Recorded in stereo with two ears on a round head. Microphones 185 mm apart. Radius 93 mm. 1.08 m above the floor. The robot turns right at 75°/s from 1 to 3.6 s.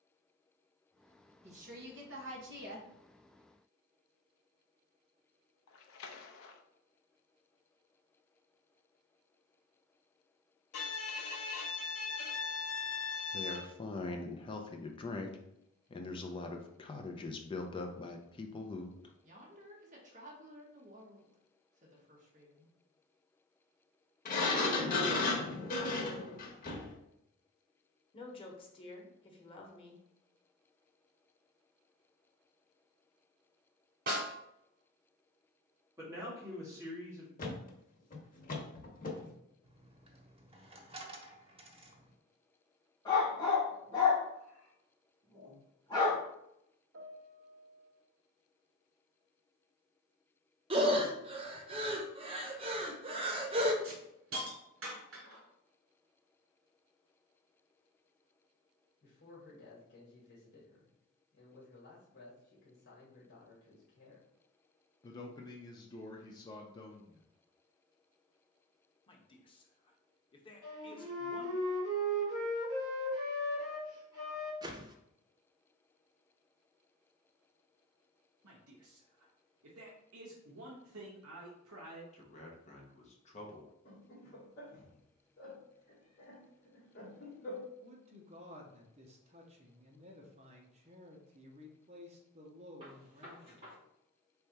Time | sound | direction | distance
1.4 | a woman speaking | 145° right | 1.2 m
5.7 | a splash | 70° left (ahead or behind) | 0.6 m
10.7 | a violin | 85° left | 1.1 m
13.3 | a man speaking | 25° left (ahead or behind) | 0.6 m
19.2 | a woman speaking | 40° right (ahead or behind) | 1.4 m
24.2 | a sliding door | 40° left (ahead or behind) | 0.9 m
28.1 | a woman speaking | 25° left (ahead or behind) | 1.0 m
34.1 | a snare drum | 45° right (ahead or behind) | 1.9 m
36.0 | a man speaking | 15° right (ahead or behind) | 2 m
37.4 | a thud | 40° left (ahead or behind) | 0.9 m
39.6 | a dropped coin | 25° right (ahead or behind) | 0.8 m
43.0 | a dog barking | 20° left (ahead or behind) | 1.8 m
46.9 | a piano | 65° right (ahead or behind) | 1.6 m
50.7 | breathing | 25° right (ahead or behind) | 0.6 m
53.8 | a hiss | 70° right (ahead or behind) | 1.9 m
59.0 | a man speaking | 55° left (ahead or behind) | 1.8 m
65.0 | a man speaking | 20° left (ahead or behind) | 0.5 m
69.1 | a man speaking | 25° left (ahead or behind) | 0.9 m
70.6 | a flute | 20° right (ahead or behind) | 1.6 m
74.6 | a whoosh | 20° right (ahead or behind) | 0.5 m
78.4 | a man speaking | 75° right (ahead or behind) | 0.9 m
82.1 | a man speaking | 35° left (ahead or behind) | 1.1 m
83.8 | laughter | 45° left (ahead or behind) | 1.5 m
87.8 | a man speaking | 30° right (ahead or behind) | 0.8 m
92.8 | a gunshot | 30° right (ahead or behind) | 1.7 m